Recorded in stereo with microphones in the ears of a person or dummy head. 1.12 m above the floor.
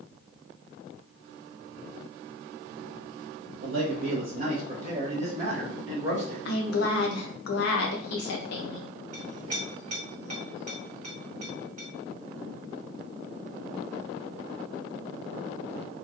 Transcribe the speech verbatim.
A leg of veal is nice prepared in this manner and roasted. I am glad, glad, he said faintly.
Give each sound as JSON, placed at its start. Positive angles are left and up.
{"t": 3.6, "sound": "a man speaking", "side_deg": -70, "distance_m": 0.5}
{"t": 6.5, "sound": "a woman speaking", "side_deg": 65, "distance_m": 0.6}
{"t": 9.1, "sound": "a clink", "side_deg": -40, "distance_m": 0.6}